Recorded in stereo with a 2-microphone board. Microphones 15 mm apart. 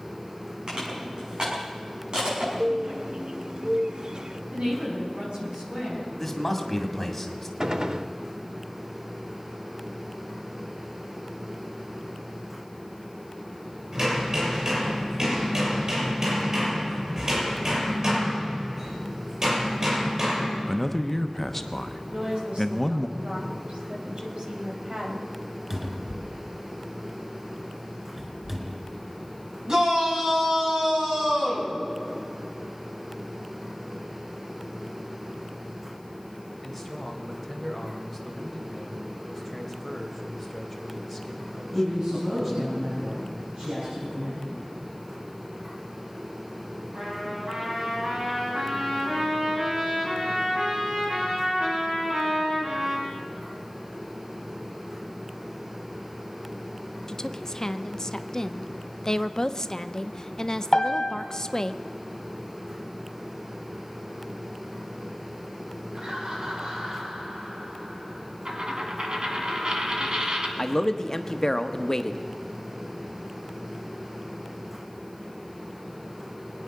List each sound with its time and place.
0.7 s crushing: 55° right (ahead or behind), 6 m
2.6 s a bird: 50° right (ahead or behind), 0.7 m
4.5 s a woman speaking: 70° right (ahead or behind), 5.5 m
6.1 s a man speaking: centre (ahead or behind), 1.9 m
7.6 s a gunshot: 40° right (ahead or behind), 0.7 m
13.9 s hammering: 40° right (ahead or behind), 7.5 m
20.7 s a man speaking: 10° left (ahead or behind), 0.8 m
22.1 s a woman speaking: 80° right, 3.5 m
25.7 s a cupboard door: 15° right (ahead or behind), 3 m
29.7 s a shout: 60° right (ahead or behind), 5.5 m
36.6 s a man speaking: centre (ahead or behind), 2.5 m
41.7 s a woman speaking: 80° right, 6 m
46.9 s a trumpet: 80° right, 6.5 m
57.1 s a woman speaking: 30° left (ahead or behind), 0.6 m
60.7 s a piano: 60° left (ahead or behind), 2.5 m
65.9 s laughter: 60° right (ahead or behind), 3 m
68.5 s a dropped coin: 55° right (ahead or behind), 1.8 m
70.6 s a man speaking: 25° left (ahead or behind), 0.7 m